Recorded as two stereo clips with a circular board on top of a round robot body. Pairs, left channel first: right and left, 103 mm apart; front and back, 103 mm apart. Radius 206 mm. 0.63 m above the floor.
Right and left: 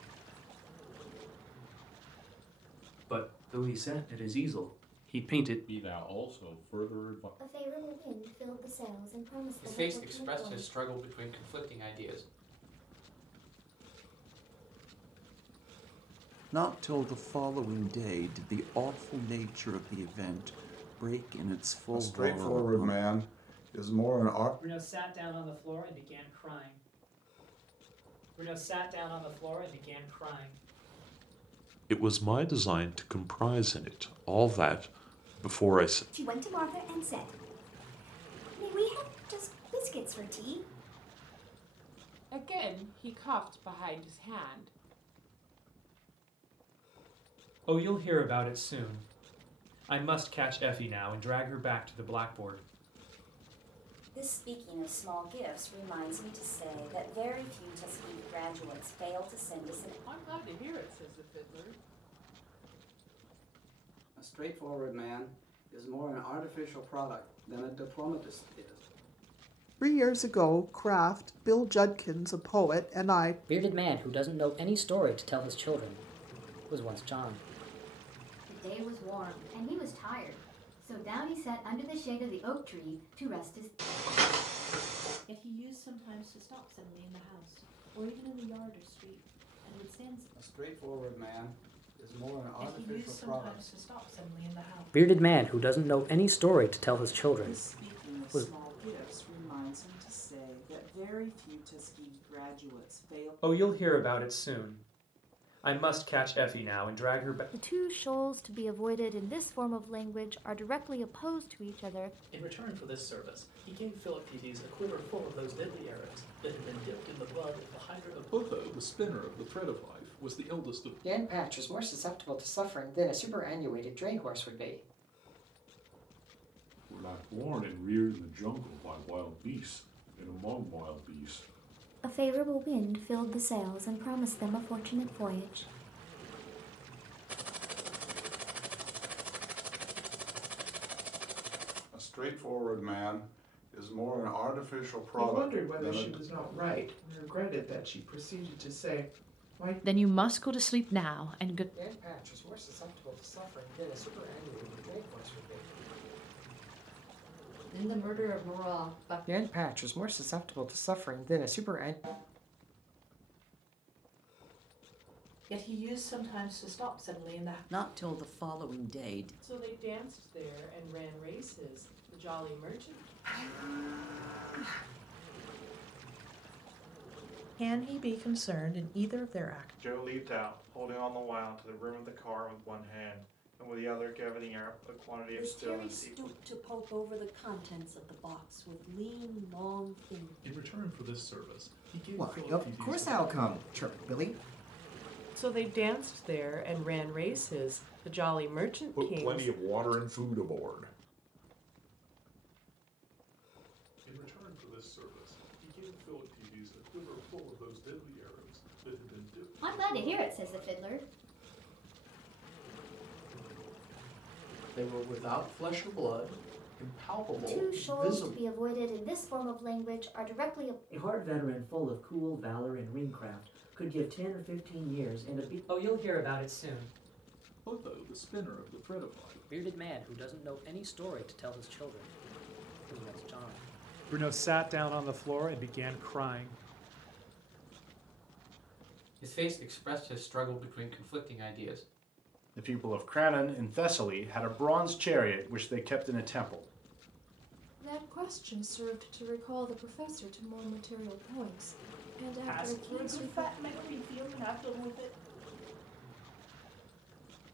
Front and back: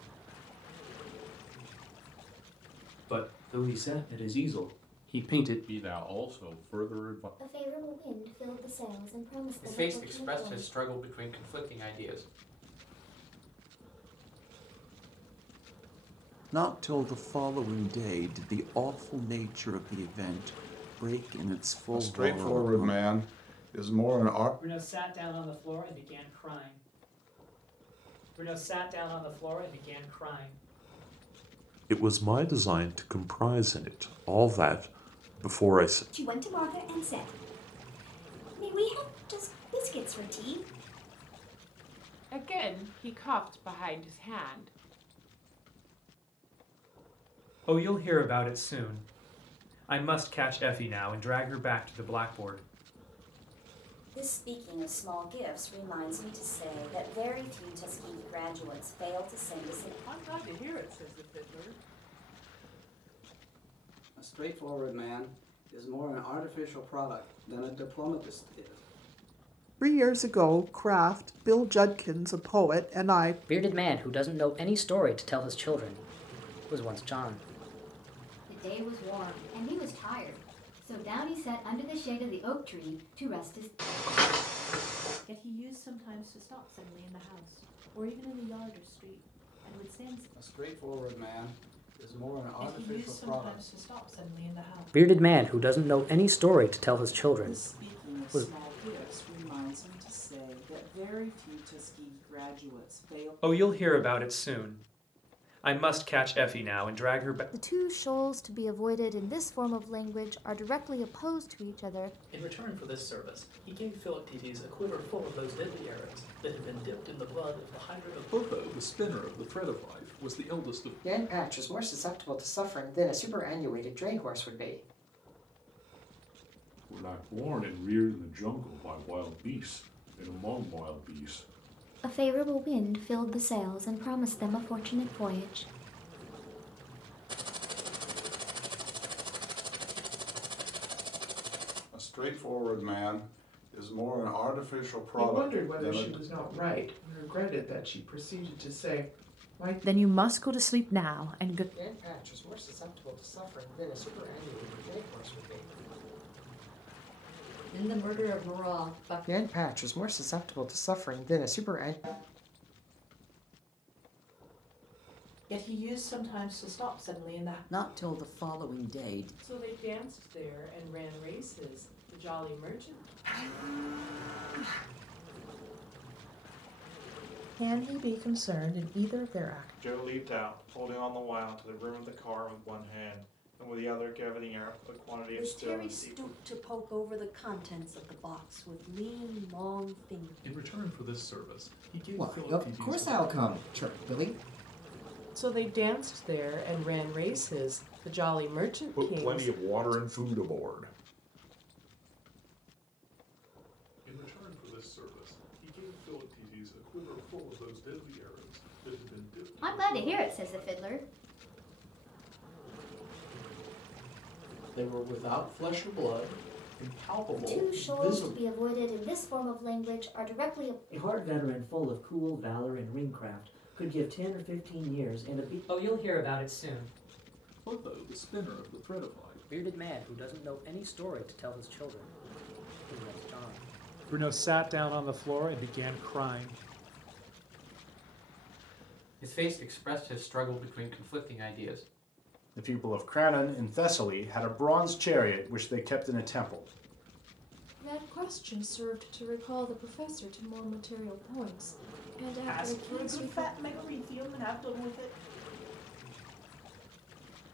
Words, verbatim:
But though he sat at his easel, he painted. He now also further advanced. A favorable wind filled the sails and promised his face expressed his struggle between conflicting ideas. Not till the following day did the awful nature of the event break in its full horror. A straightforward man is more an art. Bruno sat down on the floor and began crying. Bruno sat down on the floor and began crying. It was my design to comprise in it all that, before I said. She went to Martha and said, "May we have just biscuits for tea?" Again, he coughed behind his hand. Oh, you'll hear about it soon. I must catch Effie now and drag her back to the blackboard. This speaking of small gifts reminds me to say that very few Tuskegee graduates fail to send us an... I'm glad to hear it, says the fiddler. A straightforward man is more an artificial product than a diplomatist is. Three years ago, Kraft, Bill Judkins, a poet, and I... Bearded man who doesn't know any story to tell his children, was once John. The day was warm, and he was tired. So down he sat under the shade of the oak tree to rest his... That he used sometimes to stop suddenly in the house, or even in the yard or street, and would stand... A straightforward man is more an artificial he used product. To stop suddenly in the house. Bearded man who doesn't know any story to tell his children. Speaking of was... small gifts reminds me to say that very few Tuskegee graduates fail... Oh, you'll hear about it soon. I must catch Effie now and drag her back. The two shoals to be avoided in this form of language are directly opposed to each other. In return for this service, he gave Philoctetes a quiver full of those deadly arrows that had been dipped in the blood of the Hydra of... Otho, the spinner of the thread of life, was the eldest of... Jan Patch was more susceptible to suffering than a superannuated dray horse would be. Were not born and reared in the jungle by wild beasts and among wild beasts. A favorable wind filled the sails and promised them a fortunate voyage. A straightforward man is more an artificial product. He wondered whether she was not right and regretted that she proceeded to say, "Why?" Then you must go to sleep now and good. Dan Patch was more susceptible to suffering than a superannuated dray horse would be. In the murder of Morale, Dan Patch was more susceptible to suffering than a super... Yet he used sometimes to stop suddenly in the... Not till the following day. So they danced there and ran races, the jolly merchant. Can he be concerned in either of their acts? Joe leaped out, holding on the while to the rim of the car with one hand, and with the other governing air a quantity of stillness. Terry stooped to poke over the contents of the box with lean, long fingers. In return for this service, he gave well, Philoctetes... Of course I'll come, chirped Billy. So they danced there and ran races, the jolly merchant Put kings. Plenty of water and food aboard. In return for this service, he gave Philoctetes a quiver full of those deadly arrows that had been dipped... I'm glad to hear it, says the fiddler. They were without flesh or blood, impalpable, two shoals to be avoided in this form of language are directly... A hard veteran full of cool valor and ringcraft could give ten or fifteen years and a... Be oh, you'll hear about it soon. Otho, the spinner of the thread of life. Bearded man who doesn't know any story to tell his children. That's John. Bruno sat down on the floor and began crying. His face expressed his struggle between conflicting ideas. The people of Cranon in Thessaly had a bronze chariot which they kept in a temple. That question served to recall the professor to more material points, and after Ask for a good fat memory field and have done with it.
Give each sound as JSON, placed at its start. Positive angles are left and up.
{"t": 3.1, "sound": "a man speaking", "azimuth_deg": 10, "distance_m": 2.0}
{"t": 5.7, "sound": "a man speaking", "azimuth_deg": -95, "distance_m": 0.9}
{"t": 7.4, "sound": "a woman speaking", "azimuth_deg": 35, "distance_m": 3.0}
{"t": 9.6, "sound": "a man speaking", "azimuth_deg": 65, "distance_m": 2.5}
{"t": 16.5, "sound": "a woman speaking", "azimuth_deg": 135, "distance_m": 0.6}
{"t": 21.9, "sound": "a man speaking", "azimuth_deg": -105, "distance_m": 1.0}
{"t": 24.6, "sound": "a man speaking", "azimuth_deg": 45, "distance_m": 3.0}
{"t": 28.4, "sound": "a man speaking", "azimuth_deg": 50, "distance_m": 3.0}
{"t": 31.9, "sound": "a man speaking", "azimuth_deg": -165, "distance_m": 0.6}
{"t": 36.1, "sound": "a woman speaking", "azimuth_deg": 20, "distance_m": 1.4}
{"t": 42.3, "sound": "a woman speaking", "azimuth_deg": 75, "distance_m": 1.1}
{"t": 47.7, "sound": "a man speaking", "azimuth_deg": 65, "distance_m": 1.2}
{"t": 54.1, "sound": "a woman speaking", "azimuth_deg": 45, "distance_m": 4.0}
{"t": 60.1, "sound": "a woman speaking", "azimuth_deg": 60, "distance_m": 1.9}
{"t": 64.2, "sound": "a man speaking", "azimuth_deg": 15, "distance_m": 3.5}
{"t": 69.8, "sound": "a woman speaking", "azimuth_deg": -130, "distance_m": 0.5}
{"t": 73.5, "sound": "a man speaking", "azimuth_deg": 85, "distance_m": 0.8}
{"t": 78.5, "sound": "a woman speaking", "azimuth_deg": 30, "distance_m": 3.0}
{"t": 83.8, "sound": "breathing", "azimuth_deg": 80, "distance_m": 1.0}
{"t": 85.3, "sound": "a woman speaking", "azimuth_deg": 110, "distance_m": 1.2}
{"t": 90.3, "sound": "a man speaking", "azimuth_deg": 40, "distance_m": 2.0}
{"t": 92.6, "sound": "a woman speaking", "azimuth_deg": 15, "distance_m": 3.0}
{"t": 94.9, "sound": "a man speaking", "azimuth_deg": -135, "distance_m": 0.6}
{"t": 97.5, "sound": "a woman speaking", "azimuth_deg": 140, "distance_m": 1.5}
{"t": 103.4, "sound": "a man speaking", "azimuth_deg": -85, "distance_m": 1.1}
{"t": 107.5, "sound": "a woman speaking", "azimuth_deg": -25, "distance_m": 0.5}
{"t": 112.3, "sound": "a man speaking", "azimuth_deg": 55, "distance_m": 3.0}
{"t": 118.3, "sound": "a man speaking", "azimuth_deg": 60, "distance_m": 1.9}
{"t": 121.0, "sound": "a man speaking", "azimuth_deg": 60, "distance_m": 2.0}
{"t": 126.9, "sound": "a man speaking", "azimuth_deg": 95, "distance_m": 1.5}
{"t": 132.0, "sound": "a woman speaking", "azimuth_deg": 65, "distance_m": 1.1}
{"t": 137.3, "sound": "typing on a keyboard", "azimuth_deg": 160, "distance_m": 0.8}
{"t": 141.9, "sound": "a man speaking", "azimuth_deg": 10, "distance_m": 2.5}
{"t": 145.2, "sound": "a woman speaking", "azimuth_deg": 35, "distance_m": 3.0}
{"t": 149.8, "sound": "a woman speaking", "azimuth_deg": -160, "distance_m": 0.6}
{"t": 151.8, "sound": "a man speaking", "azimuth_deg": 35, "distance_m": 2.5}
{"t": 157.7, "sound": "a woman speaking", "azimuth_deg": 40, "distance_m": 3.0}
{"t": 159.3, "sound": "a man speaking", "azimuth_deg": 35, "distance_m": 0.8}
{"t": 162.0, "sound": "a snare drum", "azimuth_deg": 120, "distance_m": 1.5}
{"t": 165.5, "sound": "a woman speaking", "azimuth_deg": 45, "distance_m": 3.0}
{"t": 167.7, "sound": "a woman speaking", "azimuth_deg": 5, "distance_m": 1.0}
{"t": 169.4, "sound": "a woman speaking", "azimuth_deg": 45, "distance_m": 3.0}
{"t": 173.2, "sound": "a blender", "azimuth_deg": 20, "distance_m": 3.5}
{"t": 177.6, "sound": "a woman speaking", "azimuth_deg": 175, "distance_m": 0.9}
{"t": 179.8, "sound": "a man speaking", "azimuth_deg": 15, "distance_m": 2.5}
{"t": 185.3, "sound": "a woman speaking", "azimuth_deg": 95, "distance_m": 1.7}
{"t": 190.4, "sound": "a man speaking", "azimuth_deg": 50, "distance_m": 1.5}
{"t": 192.2, "sound": "a man speaking", "azimuth_deg": 155, "distance_m": 1.1}
{"t": 195.4, "sound": "a woman speaking", "azimuth_deg": 155, "distance_m": 0.9}
{"t": 199.0, "sound": "a man speaking", "azimuth_deg": 135, "distance_m": 0.9}
{"t": 204.1, "sound": "a man speaking", "azimuth_deg": 45, "distance_m": 3.0}
{"t": 209.6, "sound": "a woman speaking", "azimuth_deg": 95, "distance_m": 1.4}
{"t": 214.8, "sound": "a man speaking", "azimuth_deg": 0, "distance_m": 2.0}
{"t": 217.4, "sound": "a woman speaking", "azimuth_deg": 10, "distance_m": 2.0}
{"t": 220.9, "sound": "a man speaking", "azimuth_deg": 0, "distance_m": 2.5}
{"t": 225.7, "sound": "a man speaking", "azimuth_deg": 30, "distance_m": 3.5}
{"t": 227.7, "sound": "a man speaking", "azimuth_deg": -20, "distance_m": 1.1}
{"t": 229.5, "sound": "a man speaking", "azimuth_deg": -5, "distance_m": 1.2}
{"t": 234.1, "sound": "a man speaking", "azimuth_deg": 145, "distance_m": 0.6}
{"t": 239.2, "sound": "a man speaking", "azimuth_deg": 70, "distance_m": 2.5}
{"t": 242.6, "sound": "a man speaking", "azimuth_deg": 20, "distance_m": 1.3}
{"t": 247.8, "sound": "a woman speaking", "azimuth_deg": 45, "distance_m": 1.5}
{"t": 252.5, "sound": "a woman speaking", "azimuth_deg": 55, "distance_m": 1.7}